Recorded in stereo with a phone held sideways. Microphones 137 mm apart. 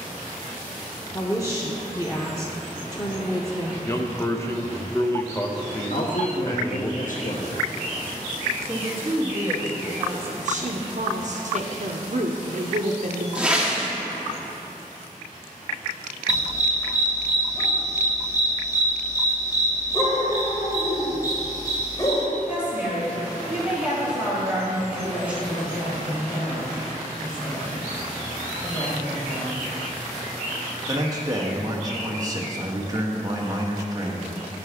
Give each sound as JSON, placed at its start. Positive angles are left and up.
{"t": 1.1, "sound": "a woman speaking", "side_deg": 20, "distance_m": 0.7}
{"t": 3.8, "sound": "a man speaking", "side_deg": 20, "distance_m": 0.8}
{"t": 5.9, "sound": "a man speaking", "side_deg": 60, "distance_m": 0.9}
{"t": 8.6, "sound": "a woman speaking", "side_deg": -15, "distance_m": 1.4}
{"t": 10.4, "sound": "a woman speaking", "side_deg": -55, "distance_m": 0.6}
{"t": 13.3, "sound": "a whoosh", "side_deg": -5, "distance_m": 1.2}
{"t": 16.3, "sound": "a dog barking", "side_deg": 25, "distance_m": 1.8}
{"t": 22.5, "sound": "a woman speaking", "side_deg": -10, "distance_m": 3.0}
{"t": 25.4, "sound": "a woman speaking", "side_deg": 30, "distance_m": 2.5}
{"t": 30.9, "sound": "a man speaking", "side_deg": -25, "distance_m": 1.3}